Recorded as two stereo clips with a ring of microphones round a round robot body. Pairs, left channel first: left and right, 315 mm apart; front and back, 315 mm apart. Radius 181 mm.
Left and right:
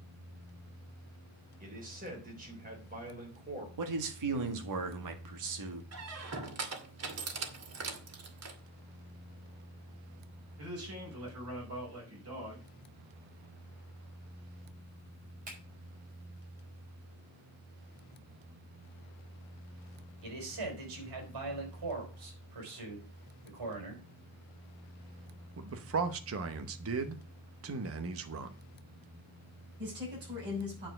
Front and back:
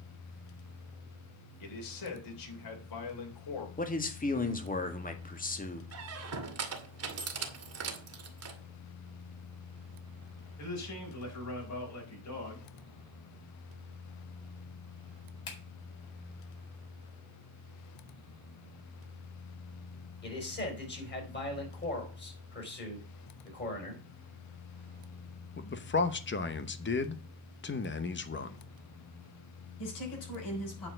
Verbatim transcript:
It is said that you had violent quarrels. What his feelings were whom I pursued. It is a shame to let her run about like a dog. It is said that you had violent quarrels, pursued the coroner. What the Frost Giants did to Nanny's Run. His tickets were in his pocket.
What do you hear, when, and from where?
1.6 s a man speaking: 20° right, 3 m
3.8 s a man speaking: 65° right, 1.9 m
5.9 s a squeak: 135° right, 1.9 m
10.6 s a man speaking: 40° right, 6 m
15.5 s a finger snap: 20° right, 4 m
20.2 s a man speaking: 60° right, 5 m
25.6 s a man speaking: 50° right, 1.0 m
29.8 s a woman speaking: 30° right, 6.5 m